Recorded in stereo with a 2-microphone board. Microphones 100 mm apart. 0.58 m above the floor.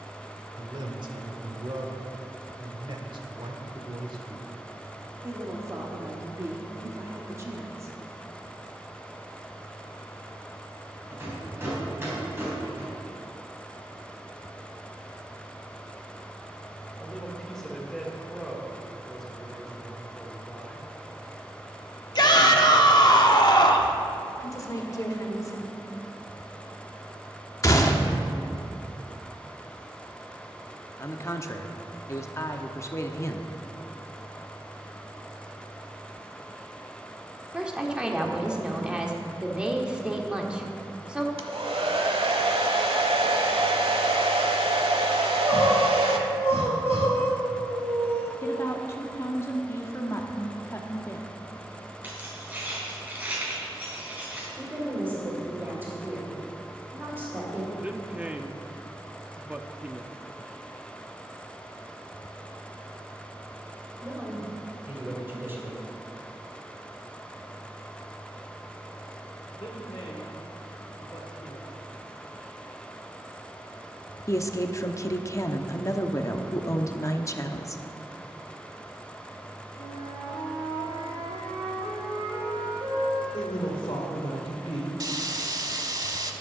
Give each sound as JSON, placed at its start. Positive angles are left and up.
{"t": 0.6, "sound": "a man speaking", "side_deg": -55, "distance_m": 1.3}
{"t": 5.2, "sound": "a woman speaking", "side_deg": -30, "distance_m": 1.2}
{"t": 11.1, "sound": "a rattle", "side_deg": -25, "distance_m": 4.0}
{"t": 17.0, "sound": "a man speaking", "side_deg": 5, "distance_m": 2.0}
{"t": 22.1, "sound": "a shout", "side_deg": 50, "distance_m": 1.2}
{"t": 24.4, "sound": "a woman speaking", "side_deg": 35, "distance_m": 1.6}
{"t": 27.6, "sound": "a gunshot", "side_deg": 35, "distance_m": 0.9}
{"t": 31.0, "sound": "a man speaking", "side_deg": 30, "distance_m": 0.7}
{"t": 37.5, "sound": "a woman speaking", "side_deg": -10, "distance_m": 1.3}
{"t": 41.4, "sound": "a hair dryer", "side_deg": -80, "distance_m": 1.0}
{"t": 45.2, "sound": "crying", "side_deg": -80, "distance_m": 2.0}
{"t": 48.4, "sound": "a woman speaking", "side_deg": 30, "distance_m": 1.0}
{"t": 52.0, "sound": "keys jangling", "side_deg": -20, "distance_m": 3.5}
{"t": 54.6, "sound": "a woman speaking", "side_deg": -25, "distance_m": 2.0}
{"t": 57.7, "sound": "a man speaking", "side_deg": -15, "distance_m": 0.6}
{"t": 64.0, "sound": "a man speaking", "side_deg": -25, "distance_m": 2.5}
{"t": 69.5, "sound": "a man speaking", "side_deg": 45, "distance_m": 1.3}
{"t": 74.3, "sound": "a woman speaking", "side_deg": 35, "distance_m": 0.7}
{"t": 79.8, "sound": "a flute", "side_deg": -60, "distance_m": 3.5}
{"t": 83.3, "sound": "a woman speaking", "side_deg": 65, "distance_m": 1.7}
{"t": 85.0, "sound": "frying", "side_deg": -45, "distance_m": 0.9}